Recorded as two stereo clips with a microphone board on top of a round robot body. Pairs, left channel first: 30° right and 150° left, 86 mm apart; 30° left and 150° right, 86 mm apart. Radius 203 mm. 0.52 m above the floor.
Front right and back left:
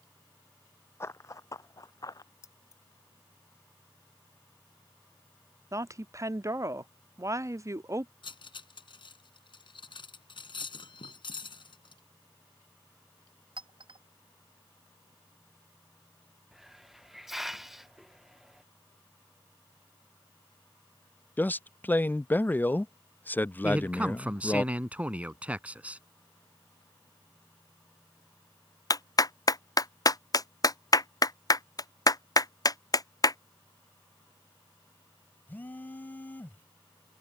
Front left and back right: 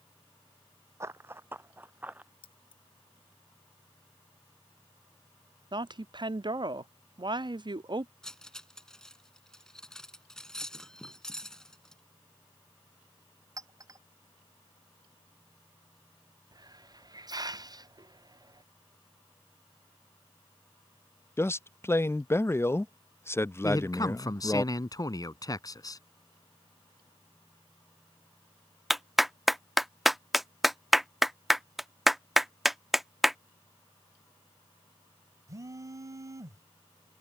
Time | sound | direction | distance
1.0 | running footsteps | 90° right | ?
2.4 | keys jangling | 20° left | ?
5.7 | a woman speaking | 165° right | ?
8.2 | cutlery clinking | 55° right | ?
13.6 | a clink | 160° left | ?
16.5 | a hiss | 125° right | ?
21.4 | a man speaking | 15° left | ?
23.6 | a man speaking | 75° left | ?
28.9 | a clap | 65° right | ?
35.5 | a phone buzzing | 100° right | ?